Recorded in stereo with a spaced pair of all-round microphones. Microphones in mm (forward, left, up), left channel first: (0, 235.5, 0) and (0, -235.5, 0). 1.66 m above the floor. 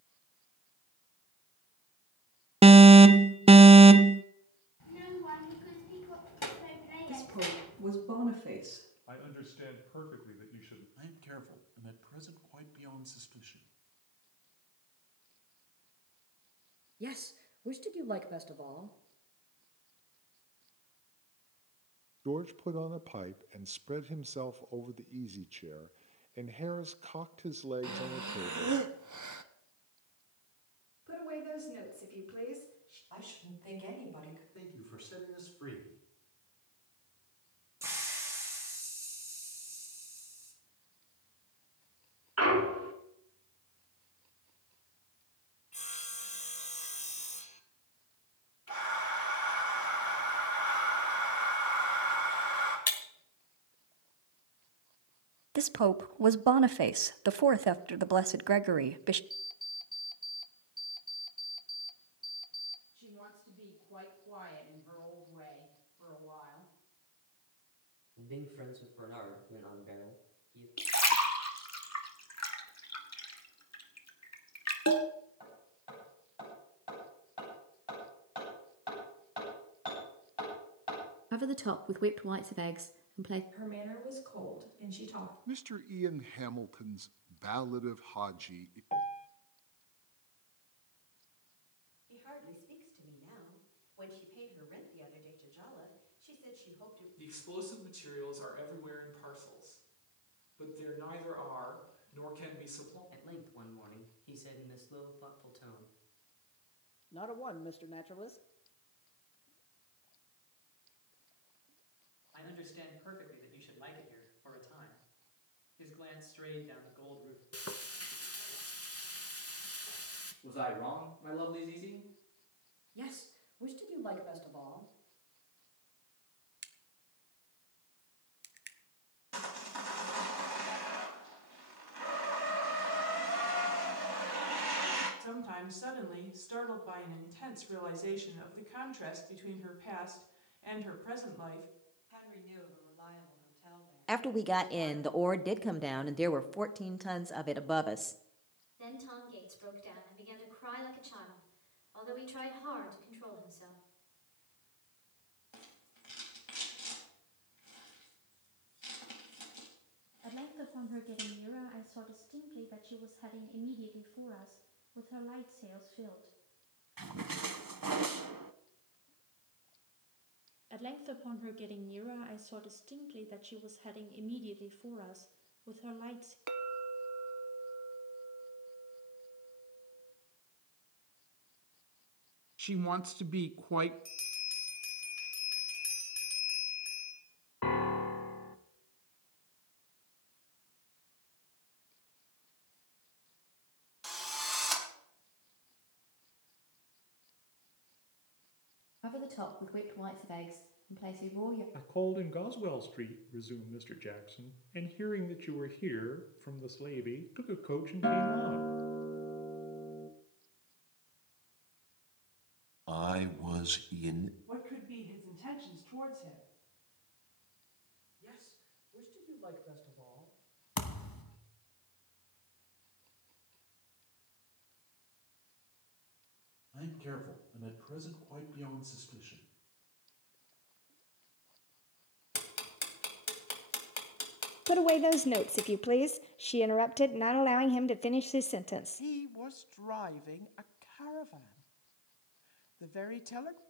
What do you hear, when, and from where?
2.6 s an alarm: 15° right (ahead or behind), 0.5 m
4.8 s a child speaking: 75° left (ahead or behind), 3.5 m
7.1 s a woman speaking: 35° right (ahead or behind), 3.5 m
9.1 s a man speaking: 70° left (ahead or behind), 1.6 m
11.0 s a woman speaking: 70° right (ahead or behind), 1.8 m
17.0 s a man speaking: 20° right (ahead or behind), 1.6 m
22.2 s a man speaking: 15° right (ahead or behind), 0.5 m
27.8 s breathing: 40° right (ahead or behind), 0.9 m
31.1 s a woman speaking: 35° right (ahead or behind), 5.5 m
33.1 s a woman speaking: 55° left (ahead or behind), 8.5 m
34.5 s a man speaking: 35° left (ahead or behind), 6.5 m
37.8 s a hiss: 5° right (ahead or behind), 3 m
42.4 s a clunk: 30° right (ahead or behind), 1.8 m
45.7 s sawing: 15° left (ahead or behind), 1.0 m
48.7 s breathing: 45° left (ahead or behind), 4.5 m
52.9 s breaking glass: 30° left (ahead or behind), 1.6 m
55.5 s a woman speaking: 60° right (ahead or behind), 0.6 m
59.3 s an alarm clock: centre (ahead or behind), 0.7 m
62.9 s a woman speaking: 45° right (ahead or behind), 6 m
68.2 s a man speaking: 50° right (ahead or behind), 7.5 m
70.8 s a splash: 35° left (ahead or behind), 1.7 m
75.4 s hammering: 60° left (ahead or behind), 9 m
81.3 s a woman speaking: 30° right (ahead or behind), 0.7 m
83.5 s a woman speaking: 30° right (ahead or behind), 6.5 m
85.5 s a man speaking: 45° right (ahead or behind), 0.5 m
88.9 s a piano: 15° left (ahead or behind), 0.6 m
92.1 s a woman speaking: 65° right (ahead or behind), 7 m
97.2 s a man speaking: 35° left (ahead or behind), 5 m
103.1 s a man speaking: 70° left (ahead or behind), 3.5 m
107.1 s a man speaking: 15° left (ahead or behind), 1.0 m
112.3 s a man speaking: 60° left (ahead or behind), 4.5 m
117.5 s frying: 30° left (ahead or behind), 1.2 m
120.4 s a man speaking: 20° left (ahead or behind), 5.5 m
123.0 s a man speaking: 85° right, 4.5 m
126.6 s a crack: 20° right (ahead or behind), 0.8 m
129.3 s sawing: 55° right (ahead or behind), 3 m
135.2 s a woman speaking: 65° right (ahead or behind), 5 m
142.1 s a woman speaking: 75° right (ahead or behind), 5 m
144.1 s a woman speaking: centre (ahead or behind), 1.1 m
148.8 s a woman speaking: 35° right (ahead or behind), 8.5 m
155.5 s a rattle: 70° left (ahead or behind), 3.5 m
160.2 s a woman speaking: 60° right (ahead or behind), 2 m
167.0 s a splash: 45° right (ahead or behind), 0.8 m
170.7 s a woman speaking: 15° right (ahead or behind), 1.9 m
176.5 s a clink: 40° right (ahead or behind), 0.6 m
182.6 s a woman speaking: 40° right (ahead or behind), 0.7 m
184.1 s a bell: 35° left (ahead or behind), 5.5 m
187.6 s a piano: 50° left (ahead or behind), 0.9 m
194.0 s a drill: centre (ahead or behind), 3 m
199.0 s a woman speaking: 80° left, 2.0 m
201.7 s a man speaking: 20° left (ahead or behind), 1.8 m
208.0 s a guitar: 25° left (ahead or behind), 1.6 m
212.9 s a man speaking: 60° right (ahead or behind), 1.1 m
214.5 s a woman speaking: 50° right (ahead or behind), 5 m
218.2 s a man speaking: 25° right (ahead or behind), 9 m
220.8 s a thud: 45° left (ahead or behind), 1.3 m
226.7 s a woman speaking: 5° right (ahead or behind), 6 m
232.3 s ticking: 75° left (ahead or behind), 1.9 m
234.7 s a woman speaking: 15° left (ahead or behind), 0.5 m
239.0 s a woman speaking: 60° left (ahead or behind), 0.7 m